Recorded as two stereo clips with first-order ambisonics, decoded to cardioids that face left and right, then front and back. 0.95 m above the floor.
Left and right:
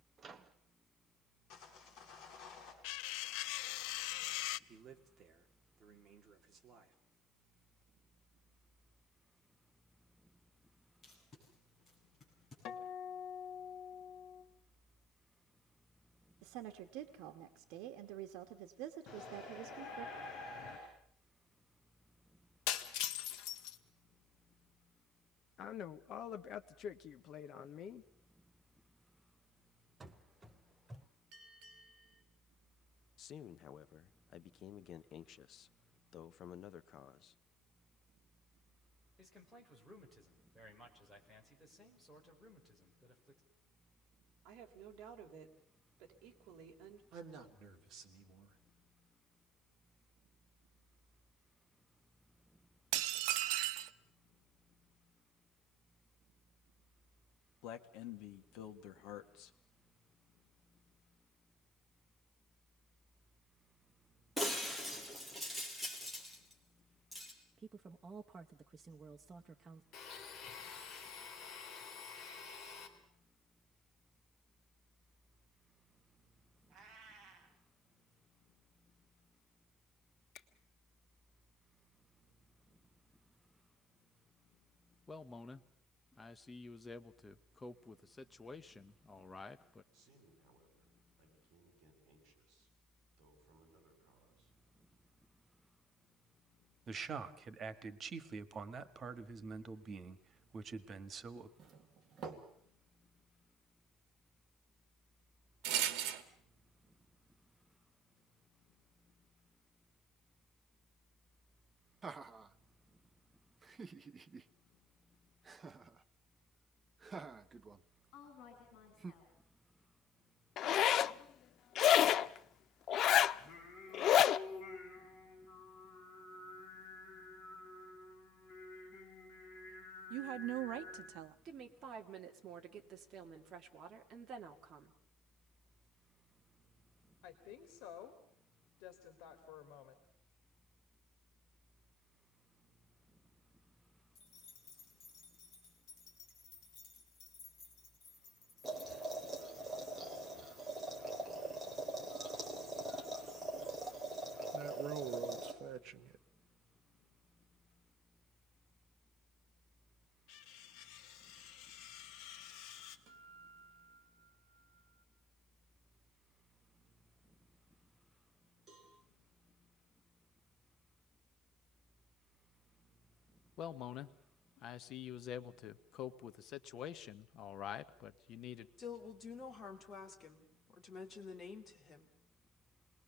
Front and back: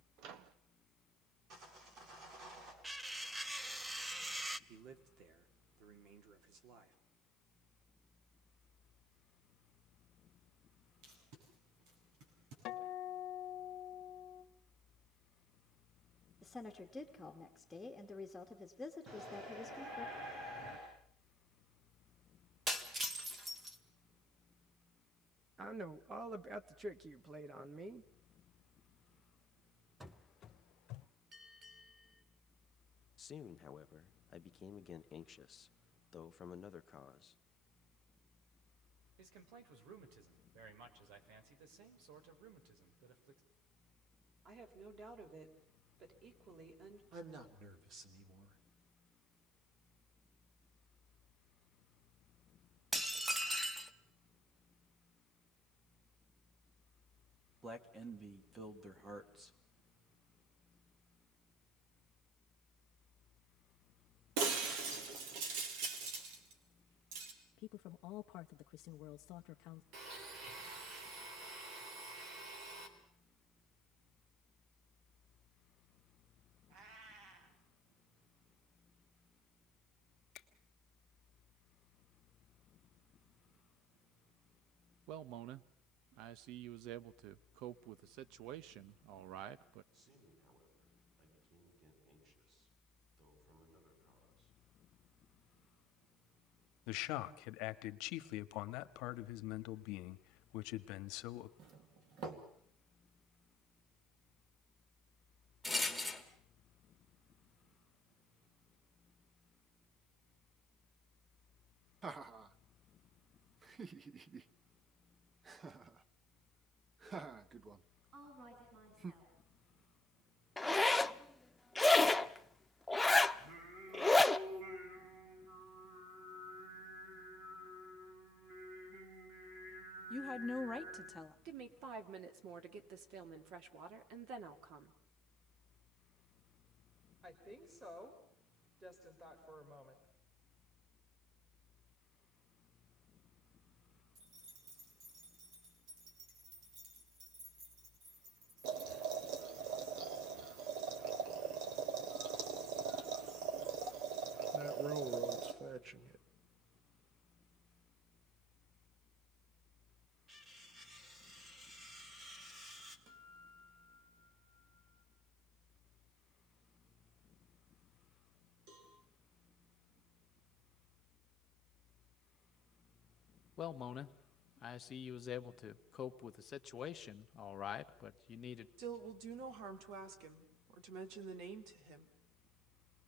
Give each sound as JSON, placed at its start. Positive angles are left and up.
{"t": 0.2, "sound": "a microwave", "azimuth_deg": -155, "distance_m": 1.1}
{"t": 1.5, "sound": "sawing", "azimuth_deg": 135, "distance_m": 6.0}
{"t": 2.8, "sound": "cutlery clinking", "azimuth_deg": 100, "distance_m": 0.6}
{"t": 4.7, "sound": "a man speaking", "azimuth_deg": -150, "distance_m": 2.5}
{"t": 11.0, "sound": "tape being pulled", "azimuth_deg": 165, "distance_m": 9.0}
{"t": 12.7, "sound": "a guitar", "azimuth_deg": 50, "distance_m": 1.9}
{"t": 16.4, "sound": "a woman speaking", "azimuth_deg": -85, "distance_m": 1.4}
{"t": 19.1, "sound": "a shout", "azimuth_deg": 130, "distance_m": 7.5}
{"t": 22.7, "sound": "breaking glass", "azimuth_deg": 110, "distance_m": 2.0}
{"t": 25.6, "sound": "a man speaking", "azimuth_deg": 120, "distance_m": 0.9}
{"t": 30.0, "sound": "running footsteps", "azimuth_deg": -120, "distance_m": 0.9}
{"t": 31.3, "sound": "a bell", "azimuth_deg": -120, "distance_m": 3.5}
{"t": 33.2, "sound": "a man speaking", "azimuth_deg": 55, "distance_m": 0.6}
{"t": 39.2, "sound": "a man speaking", "azimuth_deg": 180, "distance_m": 5.0}
{"t": 44.5, "sound": "a woman speaking", "azimuth_deg": -125, "distance_m": 3.5}
{"t": 47.1, "sound": "a man speaking", "azimuth_deg": -140, "distance_m": 3.0}
{"t": 52.9, "sound": "dishes clattering", "azimuth_deg": -100, "distance_m": 1.0}
{"t": 57.6, "sound": "a man speaking", "azimuth_deg": 110, "distance_m": 1.8}
{"t": 64.4, "sound": "breaking glass", "azimuth_deg": 180, "distance_m": 3.0}
{"t": 67.6, "sound": "a woman speaking", "azimuth_deg": -20, "distance_m": 0.7}
{"t": 69.9, "sound": "a blender", "azimuth_deg": 145, "distance_m": 3.5}
{"t": 76.7, "sound": "a cat meowing", "azimuth_deg": -145, "distance_m": 3.5}
{"t": 80.3, "sound": "a finger snap", "azimuth_deg": 50, "distance_m": 1.6}
{"t": 85.1, "sound": "a man speaking", "azimuth_deg": 170, "distance_m": 0.7}
{"t": 89.9, "sound": "a man speaking", "azimuth_deg": -135, "distance_m": 7.5}
{"t": 96.9, "sound": "a man speaking", "azimuth_deg": -25, "distance_m": 1.2}
{"t": 101.6, "sound": "a doorbell", "azimuth_deg": -145, "distance_m": 2.5}
{"t": 105.6, "sound": "a rattle", "azimuth_deg": -95, "distance_m": 1.7}
{"t": 112.0, "sound": "laughter", "azimuth_deg": -135, "distance_m": 0.6}
{"t": 118.1, "sound": "a woman speaking", "azimuth_deg": 125, "distance_m": 5.5}
{"t": 120.6, "sound": "a zipper", "azimuth_deg": 80, "distance_m": 0.5}
{"t": 123.4, "sound": "singing", "azimuth_deg": 145, "distance_m": 9.5}
{"t": 130.1, "sound": "a woman speaking", "azimuth_deg": -90, "distance_m": 1.2}
{"t": 131.4, "sound": "a woman speaking", "azimuth_deg": -145, "distance_m": 2.5}
{"t": 137.2, "sound": "a woman speaking", "azimuth_deg": 105, "distance_m": 2.5}
{"t": 144.2, "sound": "keys jangling", "azimuth_deg": 140, "distance_m": 8.5}
{"t": 148.6, "sound": "boiling", "azimuth_deg": -170, "distance_m": 3.0}
{"t": 154.5, "sound": "a man speaking", "azimuth_deg": -125, "distance_m": 1.2}
{"t": 160.3, "sound": "cutlery clinking", "azimuth_deg": 110, "distance_m": 2.0}
{"t": 163.1, "sound": "a guitar", "azimuth_deg": -140, "distance_m": 3.5}
{"t": 168.7, "sound": "a cowbell", "azimuth_deg": -165, "distance_m": 8.0}
{"t": 173.6, "sound": "a man speaking", "azimuth_deg": 55, "distance_m": 1.1}
{"t": 178.8, "sound": "a woman speaking", "azimuth_deg": 160, "distance_m": 2.5}